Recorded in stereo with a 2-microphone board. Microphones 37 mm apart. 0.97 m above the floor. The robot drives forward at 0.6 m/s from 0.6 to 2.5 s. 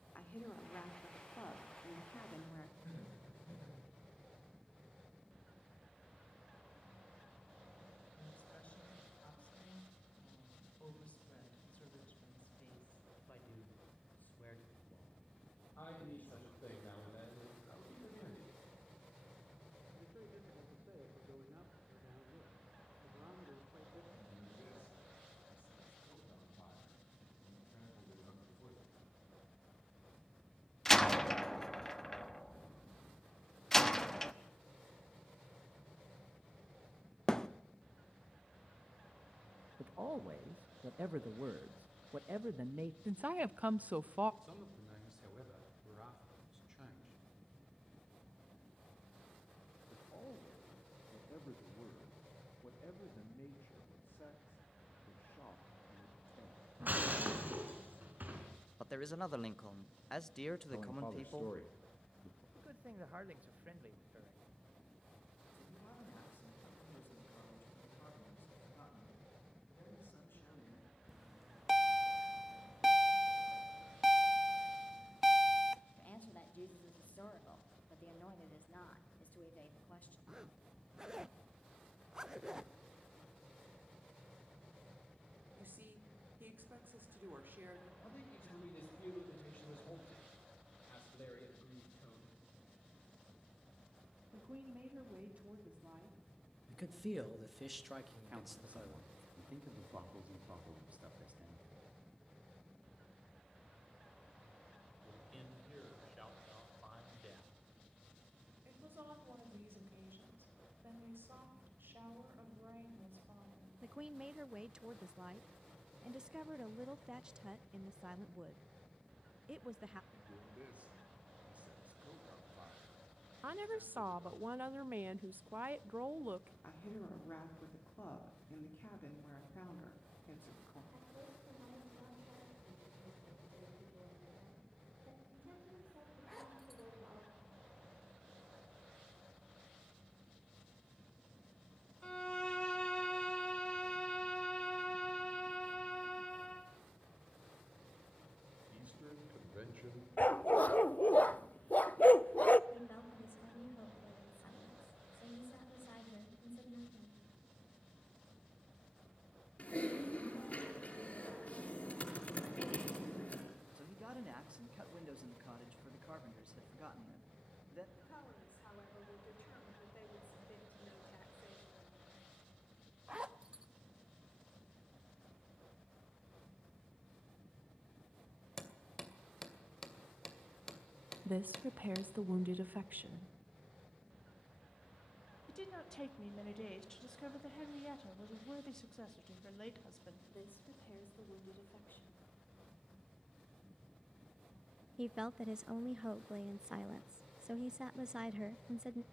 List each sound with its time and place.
0.1 s a woman speaking: 50° left (ahead or behind), 3 m; by 2.7 s 70° left (ahead or behind), 2.5 m
2.8 s laughter: 70° left (ahead or behind), 8.5 m
8.1 s a woman speaking: 40° left (ahead or behind), 5.5 m
13.2 s a man speaking: 55° left (ahead or behind), 4.5 m
15.8 s a man speaking: 70° left (ahead or behind), 5 m
19.9 s a man speaking: 80° right, 2.5 m
24.1 s a man speaking: 65° left (ahead or behind), 7 m
30.9 s a door slam: 15° left (ahead or behind), 1.1 m
37.3 s a thud: 15° left (ahead or behind), 0.7 m
39.8 s a man speaking: 55° right (ahead or behind), 0.7 m
43.0 s a woman speaking: 45° right (ahead or behind), 0.5 m
44.4 s a man speaking: 15° right (ahead or behind), 3 m
49.9 s a man speaking: 80° left, 1.5 m
56.8 s breaking glass: 55° right (ahead or behind), 4 m
58.8 s a man speaking: 15° left (ahead or behind), 0.5 m
60.7 s a man speaking: 60° left (ahead or behind), 1.6 m
62.5 s a man speaking: 45° right (ahead or behind), 1.2 m
65.5 s a man speaking: 90° left, 7 m
71.1 s a bell: 5° right (ahead or behind), 0.5 m
76.0 s a woman speaking: 45° left (ahead or behind), 2.5 m
80.3 s a zipper: 15° right (ahead or behind), 0.6 m
85.6 s a woman speaking: 70° right (ahead or behind), 3.5 m
88.0 s a man speaking: 65° left (ahead or behind), 4 m
94.3 s a woman speaking: 45° right (ahead or behind), 2.5 m
96.7 s a man speaking: 5° right (ahead or behind), 1.9 m
98.3 s a man speaking: 40° right (ahead or behind), 2.5 m
105.0 s a man speaking: centre (ahead or behind), 3.5 m
108.7 s a woman speaking: 85° right, 5 m
113.8 s a woman speaking: 20° right (ahead or behind), 0.5 m
120.1 s a man speaking: 45° right (ahead or behind), 3.5 m
123.4 s a woman speaking: 55° right (ahead or behind), 0.5 m
126.6 s a woman speaking: 75° left (ahead or behind), 2.5 m
130.9 s a woman speaking: 65° right (ahead or behind), 4.5 m
136.2 s a zipper: 5° left (ahead or behind), 3 m
142.0 s a violin: 25° left (ahead or behind), 2.5 m
148.7 s a man speaking: 40° right (ahead or behind), 3 m
150.2 s a dog barking: 50° left (ahead or behind), 0.6 m
152.7 s a woman speaking: 85° left, 4.5 m
159.6 s typing on a keyboard: 45° left (ahead or behind), 6 m
163.8 s a man speaking: 35° right (ahead or behind), 1.8 m
168.0 s a woman speaking: 45° left (ahead or behind), 4 m
173.1 s a zipper: 30° right (ahead or behind), 0.9 m
178.6 s hammering: 15° left (ahead or behind), 2 m
181.2 s a woman speaking: 55° right (ahead or behind), 0.9 m
185.5 s a woman speaking: 15° left (ahead or behind), 2.0 m
190.3 s a woman speaking: 70° left (ahead or behind), 3 m
195.0 s a woman speaking: 20° right (ahead or behind), 0.6 m